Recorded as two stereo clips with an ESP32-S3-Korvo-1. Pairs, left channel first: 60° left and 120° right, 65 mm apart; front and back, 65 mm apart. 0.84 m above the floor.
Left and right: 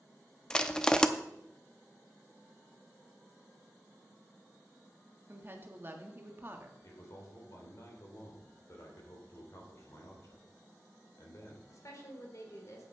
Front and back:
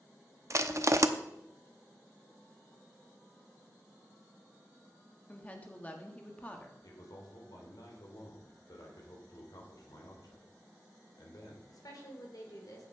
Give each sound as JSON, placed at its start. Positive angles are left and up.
{"t": 0.5, "sound": "crushing", "azimuth_deg": 140, "distance_m": 0.6}
{"t": 5.3, "sound": "a woman speaking", "azimuth_deg": -65, "distance_m": 1.5}
{"t": 6.8, "sound": "a man speaking", "azimuth_deg": 20, "distance_m": 3.0}
{"t": 11.7, "sound": "a woman speaking", "azimuth_deg": 25, "distance_m": 3.0}